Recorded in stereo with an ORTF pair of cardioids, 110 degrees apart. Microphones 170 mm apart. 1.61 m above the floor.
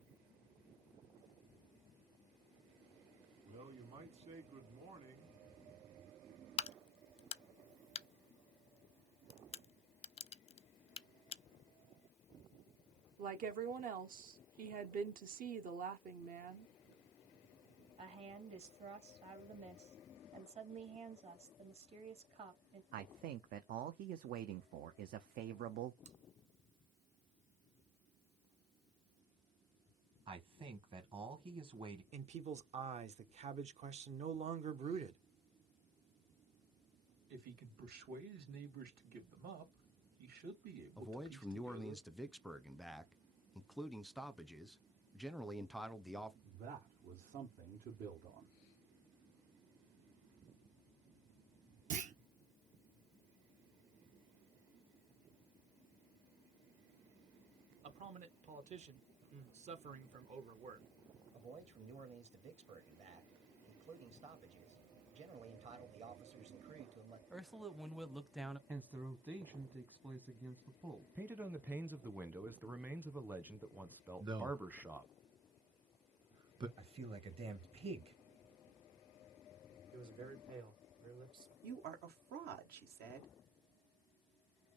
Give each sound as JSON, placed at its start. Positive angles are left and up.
{"t": 3.5, "sound": "a man speaking", "azimuth_deg": -35, "distance_m": 2.5}
{"t": 6.6, "sound": "a crack", "azimuth_deg": 35, "distance_m": 0.5}
{"t": 13.2, "sound": "a woman speaking", "azimuth_deg": -55, "distance_m": 1.3}
{"t": 18.0, "sound": "a woman speaking", "azimuth_deg": -40, "distance_m": 1.8}
{"t": 22.9, "sound": "a man speaking", "azimuth_deg": -60, "distance_m": 0.6}
{"t": 26.1, "sound": "chewing", "azimuth_deg": -45, "distance_m": 1.5}
{"t": 30.3, "sound": "a man speaking", "azimuth_deg": -30, "distance_m": 1.6}
{"t": 32.1, "sound": "a man speaking", "azimuth_deg": -40, "distance_m": 0.9}
{"t": 37.3, "sound": "a man speaking", "azimuth_deg": -60, "distance_m": 2.5}
{"t": 41.0, "sound": "a man speaking", "azimuth_deg": 0, "distance_m": 0.8}
{"t": 46.4, "sound": "a man speaking", "azimuth_deg": -65, "distance_m": 1.7}
{"t": 51.9, "sound": "a clunk", "azimuth_deg": -45, "distance_m": 0.9}
{"t": 57.8, "sound": "a man speaking", "azimuth_deg": -45, "distance_m": 1.1}
{"t": 61.3, "sound": "a man speaking", "azimuth_deg": -40, "distance_m": 1.9}
{"t": 67.3, "sound": "a man speaking", "azimuth_deg": -5, "distance_m": 0.7}
{"t": 68.7, "sound": "a man speaking", "azimuth_deg": -10, "distance_m": 0.9}
{"t": 71.2, "sound": "a man speaking", "azimuth_deg": -10, "distance_m": 0.9}
{"t": 74.2, "sound": "a man speaking", "azimuth_deg": -25, "distance_m": 1.7}
{"t": 76.8, "sound": "a man speaking", "azimuth_deg": -35, "distance_m": 1.6}
{"t": 79.9, "sound": "a man speaking", "azimuth_deg": -55, "distance_m": 2.5}
{"t": 81.6, "sound": "a woman speaking", "azimuth_deg": -65, "distance_m": 1.6}